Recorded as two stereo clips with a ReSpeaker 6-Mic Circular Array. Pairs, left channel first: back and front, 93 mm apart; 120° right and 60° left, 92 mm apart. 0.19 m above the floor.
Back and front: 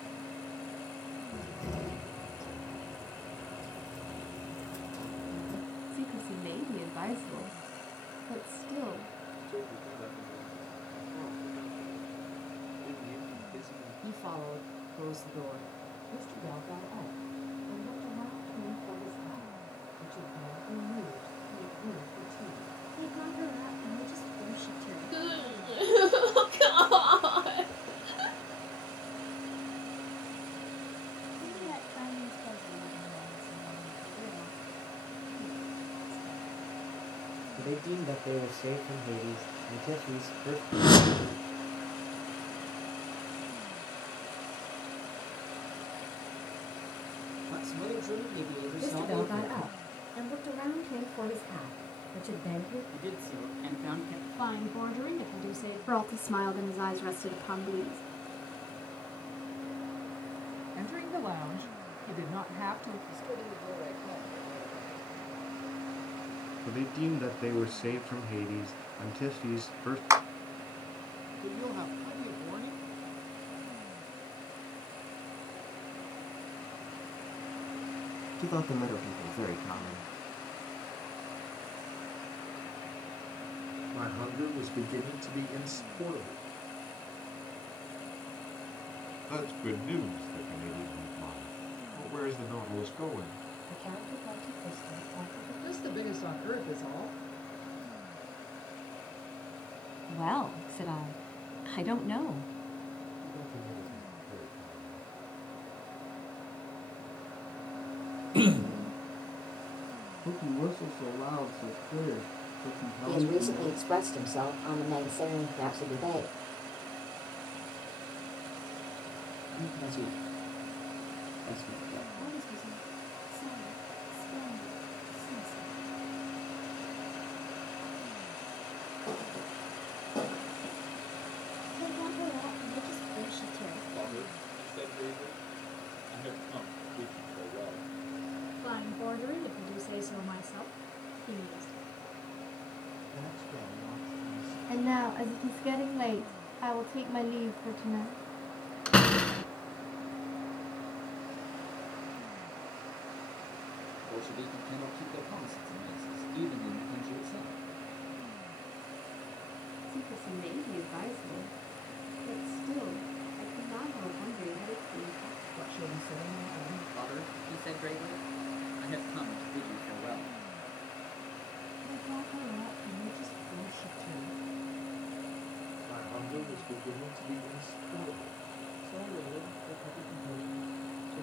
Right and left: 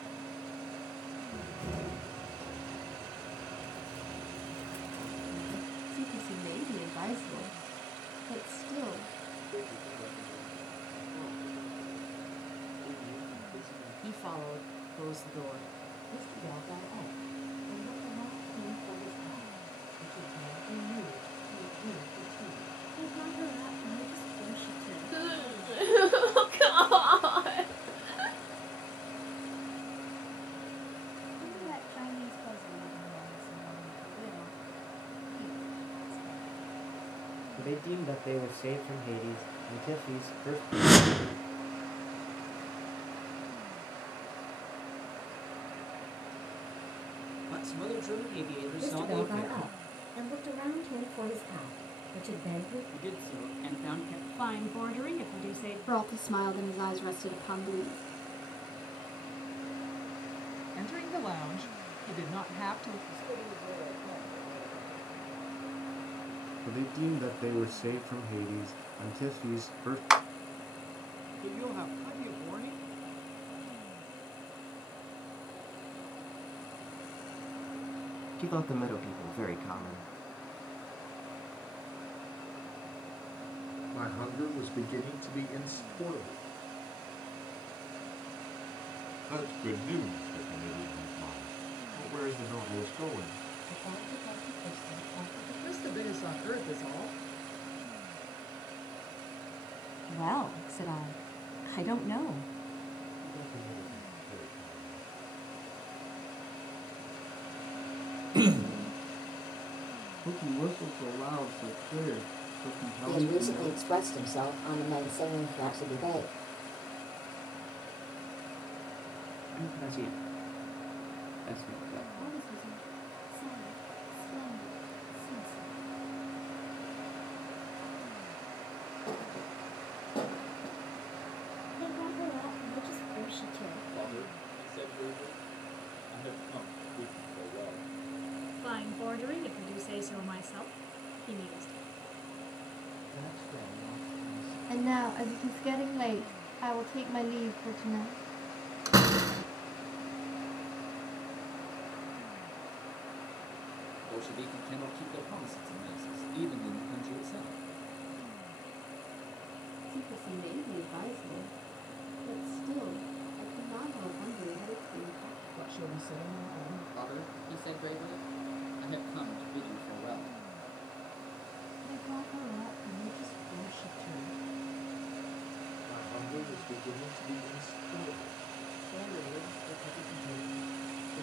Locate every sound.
1.3 s a cupboard door: 125° left, 2 m
5.9 s a woman speaking: 45° left, 1.6 m
9.5 s a man speaking: 90° left, 3 m
14.0 s a woman speaking: 30° right, 1.8 m
16.1 s a woman speaking: 100° right, 5 m
22.9 s a woman speaking: 55° right, 2.5 m
25.1 s crying: 10° right, 1.5 m
31.4 s a woman speaking: 155° right, 1.4 m
37.6 s a man speaking: 55° right, 3.5 m
40.7 s a whoosh: 150° left, 0.9 m
47.5 s a man speaking: 20° right, 2.5 m
48.8 s a woman speaking: 115° left, 3 m
52.9 s a man speaking: 55° right, 1.8 m
54.3 s a woman speaking: 170° left, 1.5 m
55.9 s a woman speaking: 125° right, 2.5 m
60.8 s a woman speaking: 40° right, 1.2 m
63.1 s a man speaking: 85° left, 3 m
66.7 s a man speaking: 100° left, 2 m
70.1 s a clap: 20° right, 1.2 m
71.4 s a woman speaking: 10° left, 1.4 m
78.4 s a man speaking: 170° left, 1.3 m
83.9 s a man speaking: 55° right, 2.5 m
89.3 s a man speaking: 115° left, 1.7 m
93.7 s a woman speaking: 90° right, 6 m
95.6 s a woman speaking: 160° right, 1.8 m
100.1 s a woman speaking: 120° right, 1.1 m
103.2 s a man speaking: 80° right, 5.5 m
108.3 s throat clearing: 20° left, 0.9 m
110.2 s a man speaking: 165° left, 1.6 m
113.1 s a woman speaking: 85° right, 5.5 m
119.5 s a man speaking: 165° left, 3 m
122.2 s a woman speaking: 135° left, 3 m
129.1 s a thud: 140° right, 4.5 m
131.8 s a woman speaking: 140° right, 4 m
133.9 s a man speaking: 80° right, 4 m
138.5 s a woman speaking: 145° left, 2.5 m
143.1 s a man speaking: 100° right, 6 m
144.7 s a woman speaking: 10° left, 1.1 m
148.8 s a door slam: 100° left, 1.4 m
154.0 s a man speaking: 30° right, 3 m
159.9 s a woman speaking: 80° left, 1.8 m
165.6 s a woman speaking: 70° left, 2.0 m
166.9 s a man speaking: 110° right, 2.5 m
171.8 s a woman speaking: 30° left, 1.5 m
175.9 s a man speaking: 80° right, 4.5 m
178.8 s a woman speaking: 95° right, 4.5 m